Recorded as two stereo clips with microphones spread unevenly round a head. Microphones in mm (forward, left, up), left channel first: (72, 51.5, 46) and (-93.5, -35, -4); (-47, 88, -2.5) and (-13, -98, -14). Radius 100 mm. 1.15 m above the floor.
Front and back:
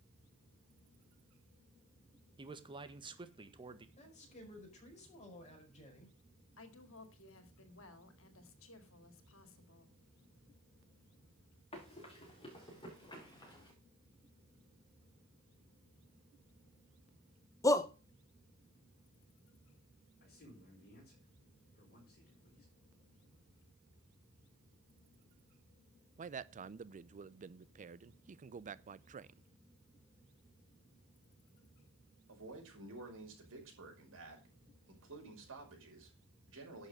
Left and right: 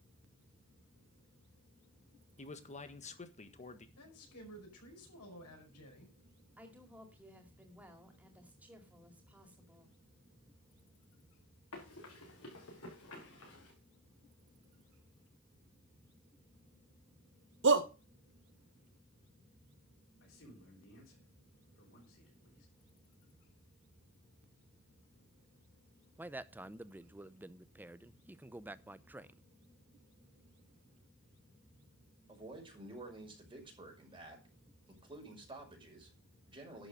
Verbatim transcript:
He was gliding swiftly toward the... And Skimmer the tree swallow, added Jenny. I do hope you have been well and as cheerful as possible. Oh! I soon learned the answer, for one seat at least. By that time, the bridge will have been repaired, and you can go back by train. A voyage from New Orleans to Vicksburg and back, including stoppages, generally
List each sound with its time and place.
2.4 s a man speaking: 150° left, 1.6 m
4.0 s a man speaking: 85° left, 5 m
6.6 s a woman speaking: 5° left, 2 m
11.7 s running footsteps: 85° left, 5.5 m; by 13.7 s 95° left, 6 m
17.6 s a shout: 50° right, 1.2 m
20.2 s a man speaking: 65° left, 5.5 m
26.2 s a man speaking: 155° right, 0.6 m
32.3 s a man speaking: 145° right, 5.5 m